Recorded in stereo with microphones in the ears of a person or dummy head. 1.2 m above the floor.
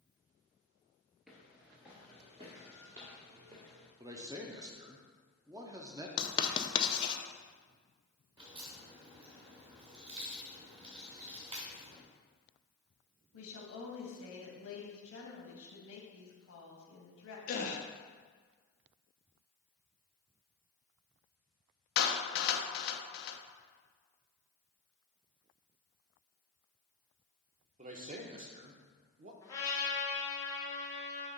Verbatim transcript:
But I say, mister, what has next? We shall only say that ladies generally should make these calls in the dress. But I say, mister, what?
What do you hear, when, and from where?
1.3 s footsteps: centre (ahead or behind), 1.3 m; by 3.9 s 20° right (ahead or behind), 1.4 m
4.0 s a man speaking: 15° right (ahead or behind), 0.6 m
6.2 s writing: 25° left (ahead or behind), 0.5 m
8.4 s a crack: 20° right (ahead or behind), 1.0 m
13.3 s a woman speaking: 70° left (ahead or behind), 1.8 m
17.5 s a gasp: 45° left (ahead or behind), 0.7 m
22.0 s a clap: 55° left (ahead or behind), 0.6 m
27.8 s a man speaking: 35° right (ahead or behind), 0.8 m
29.4 s a trumpet: 15° left (ahead or behind), 1.3 m